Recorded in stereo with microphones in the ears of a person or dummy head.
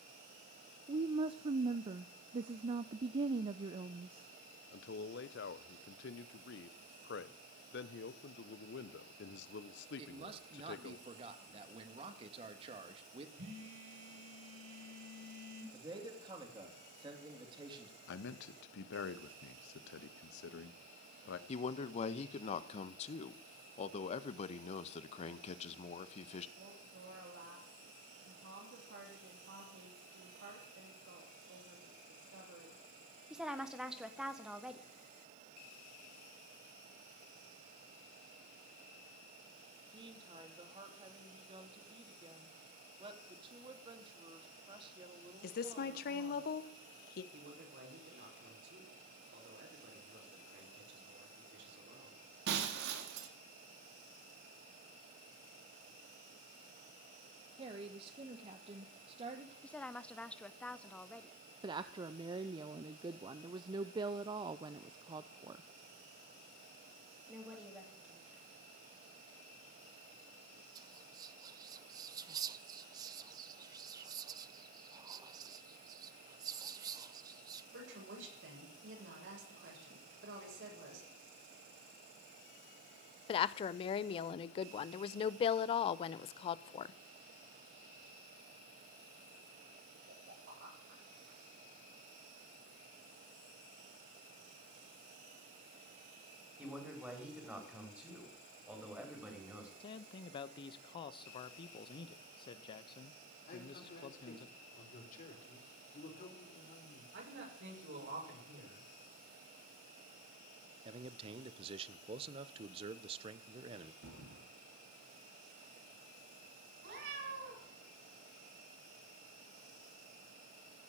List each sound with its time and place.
0.9 s a woman speaking: 30° right (ahead or behind), 0.5 m
4.7 s a man speaking: 70° left (ahead or behind), 1.1 m
10.0 s a man speaking: 35° right (ahead or behind), 1.6 m
13.4 s a phone buzzing: 75° right (ahead or behind), 6 m
15.7 s a man speaking: 30° right (ahead or behind), 3 m
18.1 s a man speaking: 75° left (ahead or behind), 1.3 m
21.5 s a man speaking: 45° left (ahead or behind), 1.0 m
26.6 s a woman speaking: 75° right (ahead or behind), 3 m
33.3 s a woman speaking: centre (ahead or behind), 1.2 m
39.9 s a woman speaking: 30° right (ahead or behind), 2.5 m
45.4 s a woman speaking: 65° left (ahead or behind), 1.2 m
47.3 s a man speaking: 70° right (ahead or behind), 4.5 m
52.5 s breaking glass: 75° right (ahead or behind), 1.9 m
57.6 s a woman speaking: 35° right (ahead or behind), 1.1 m
59.6 s a woman speaking: 10° left (ahead or behind), 0.9 m
61.6 s a woman speaking: 25° right (ahead or behind), 0.5 m
67.3 s a woman speaking: 10° right (ahead or behind), 2.5 m
70.8 s whispering: 25° right (ahead or behind), 1.0 m
77.7 s a woman speaking: 80° right, 7.5 m
83.3 s a woman speaking: 40° left (ahead or behind), 0.5 m
90.1 s a pop: 80° right, 8.5 m
96.6 s a man speaking: 5° right (ahead or behind), 4 m
99.8 s a man speaking: 30° left (ahead or behind), 0.9 m
103.5 s a man speaking: 55° left (ahead or behind), 4 m
107.1 s a man speaking: 75° right (ahead or behind), 6.5 m
110.8 s a man speaking: 35° right (ahead or behind), 0.9 m
114.0 s a thud: 80° right, 6.5 m
116.8 s a cat meowing: 70° right (ahead or behind), 5.5 m